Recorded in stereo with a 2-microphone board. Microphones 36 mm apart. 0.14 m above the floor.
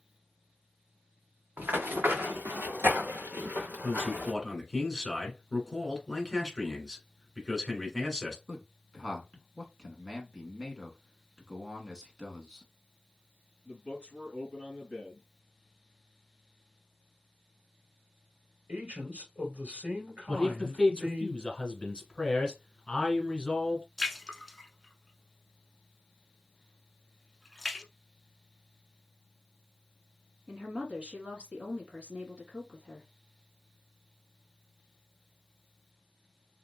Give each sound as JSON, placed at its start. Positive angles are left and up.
{"t": 1.6, "sound": "running footsteps", "side_deg": -80, "distance_m": 1.6}
{"t": 3.8, "sound": "a man speaking", "side_deg": 10, "distance_m": 1.7}
{"t": 8.5, "sound": "a man speaking", "side_deg": -15, "distance_m": 1.1}
{"t": 13.7, "sound": "a man speaking", "side_deg": -30, "distance_m": 2.0}
{"t": 18.7, "sound": "a man speaking", "side_deg": -45, "distance_m": 2.5}
{"t": 20.3, "sound": "a man speaking", "side_deg": 25, "distance_m": 1.4}
{"t": 24.0, "sound": "a splash", "side_deg": 5, "distance_m": 0.9}
{"t": 30.5, "sound": "a woman speaking", "side_deg": -30, "distance_m": 1.7}